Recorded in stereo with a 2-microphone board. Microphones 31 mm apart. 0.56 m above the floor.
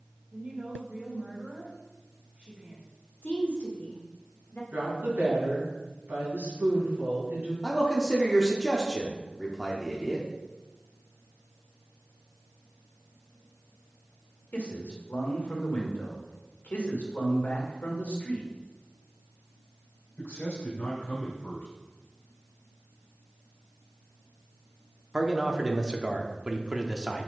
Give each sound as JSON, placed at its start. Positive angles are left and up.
{"t": 0.3, "sound": "a woman speaking", "side_deg": -50, "distance_m": 2.0}
{"t": 3.2, "sound": "a woman speaking", "side_deg": 50, "distance_m": 1.7}
{"t": 4.7, "sound": "a woman speaking", "side_deg": -80, "distance_m": 3.5}
{"t": 7.6, "sound": "a man speaking", "side_deg": 5, "distance_m": 0.8}
{"t": 14.5, "sound": "a man speaking", "side_deg": 55, "distance_m": 2.0}
{"t": 20.2, "sound": "a man speaking", "side_deg": 60, "distance_m": 2.5}
{"t": 25.1, "sound": "a man speaking", "side_deg": -25, "distance_m": 0.8}